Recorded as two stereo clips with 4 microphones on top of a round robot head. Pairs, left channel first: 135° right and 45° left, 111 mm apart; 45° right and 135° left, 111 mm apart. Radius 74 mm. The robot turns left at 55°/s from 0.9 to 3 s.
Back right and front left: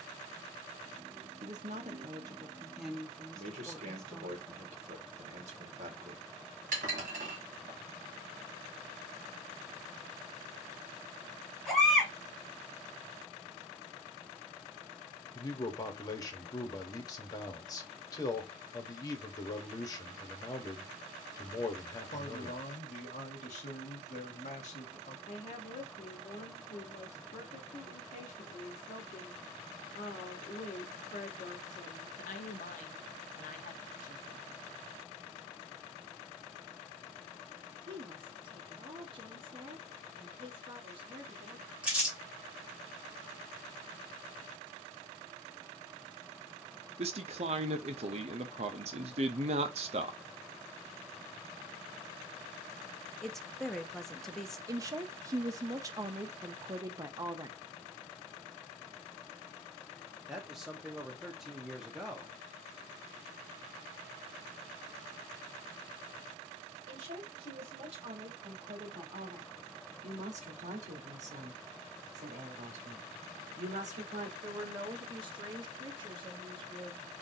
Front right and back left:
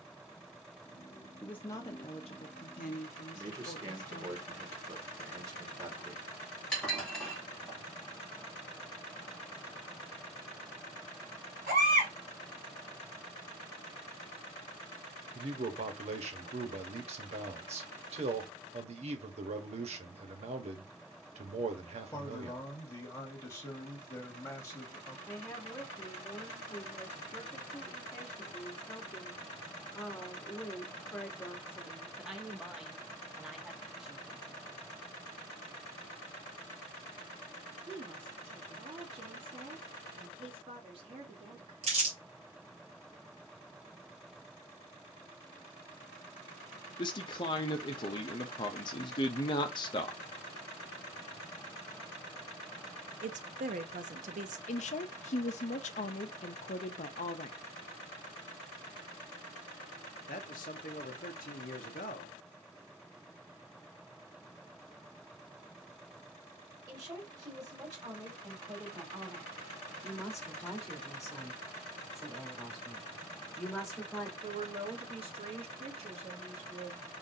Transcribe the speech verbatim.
He was not an eligible companion for Mister Major scans to avoid the enhancement factor. The Negro population grew by leaps and bounds, till, on the eve of the Revolution, it amounted to more than half a million. Farther on, the eye discerned their massive... They had with me one who was perfectly impatiently helping uh, wait Fred Roxanne. I knew mine, and I had action plan. We mustn't take it all, Jen said, in case Father's hair began to... This decline of Italy in the provinces did not stop. It's very pleasant to be... In short, he was much honored and courted by all ranks. That was something over thirteen years ago. In short, he was much honored and courted by all ranks. You must reply to it, my son, said Aragostra. You must reply. There were known to be strange creatures in these woods.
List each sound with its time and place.
1.4 s a woman speaking: 35° left, 0.7 m; by 4.3 s 50° right, 0.7 m
3.3 s a man speaking: 70° left, 1.5 m
6.7 s dishes clattering: 40° left, 1.3 m
11.7 s a baby crying: 135° left, 1.9 m
15.3 s a man speaking: 165° left, 1.0 m
22.1 s a man speaking: 110° right, 1.4 m
25.3 s a woman speaking: 115° right, 1.2 m
32.2 s a woman speaking: 140° right, 0.6 m
37.9 s a woman speaking: 90° left, 1.8 m
41.8 s crumpling: 120° left, 1.2 m
47.0 s a man speaking: 10° left, 0.5 m
53.2 s a woman speaking: 140° left, 0.6 m
54.7 s a woman speaking: 20° right, 0.5 m
60.3 s a man speaking: 40° right, 0.7 m
66.9 s a woman speaking: 75° left, 2 m
70.0 s a woman speaking: 45° left, 1.0 m
74.4 s a woman speaking: 95° left, 1.2 m